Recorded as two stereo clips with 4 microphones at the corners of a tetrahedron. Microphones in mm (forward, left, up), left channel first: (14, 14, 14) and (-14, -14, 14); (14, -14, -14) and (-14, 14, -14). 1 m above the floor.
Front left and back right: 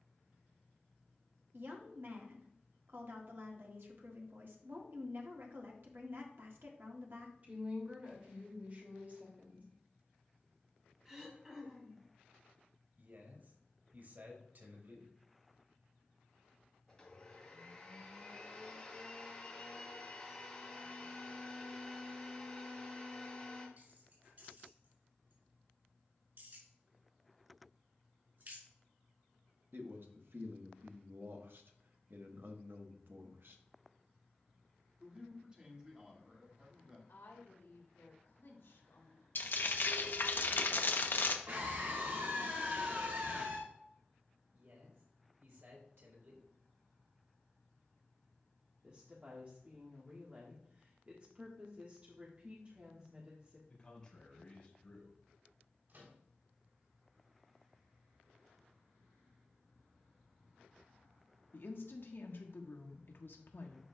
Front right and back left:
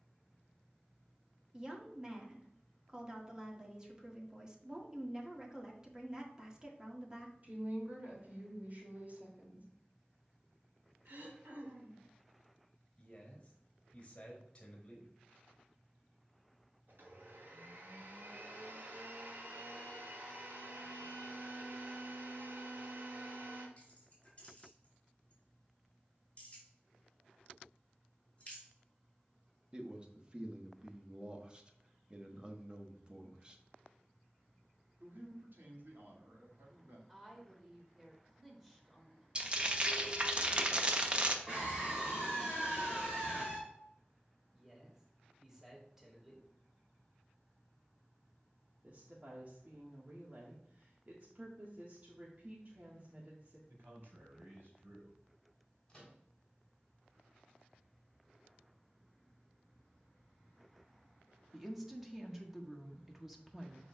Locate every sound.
1.5 s a woman speaking: 155° right, 1.7 m
7.4 s a woman speaking: straight behind, 2.5 m
11.1 s throat clearing: 150° left, 2 m
13.0 s a man speaking: 110° right, 4 m
16.9 s a blender: 115° left, 3 m
23.8 s keys jangling: 105° right, 3.5 m
29.7 s a man speaking: 160° right, 1.2 m
35.0 s a man speaking: 155° left, 2.5 m
37.1 s a woman speaking: 60° left, 2.5 m
39.4 s frying: 75° left, 0.8 m
41.5 s a scream: 135° right, 3 m
44.5 s a man speaking: 145° right, 3 m
48.8 s a woman speaking: 175° left, 1.5 m
53.7 s a man speaking: 115° left, 3.5 m
55.9 s a microwave: 110° right, 4 m
61.5 s a woman speaking: 55° left, 1.4 m